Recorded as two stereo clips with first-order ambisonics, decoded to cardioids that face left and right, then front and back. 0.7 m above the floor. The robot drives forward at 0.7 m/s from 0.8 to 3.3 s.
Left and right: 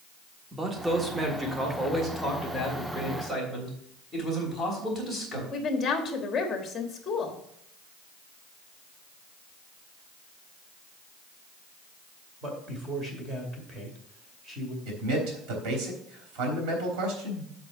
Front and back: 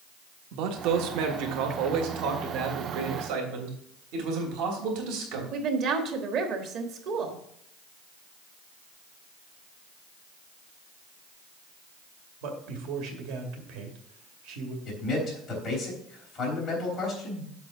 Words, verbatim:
But though Smerdjakov always talked of that with great excitement, it was impossible to discover. We've been down to the river since school. But before she began to paint, she would admit the basic fundamental question.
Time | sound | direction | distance
0.5 | a man speaking | 165° right | 1.4 m
5.5 | a woman speaking | 155° left | 1.3 m
12.4 | a man speaking | 160° right | 2 m
14.8 | a man speaking | 75° right | 3.5 m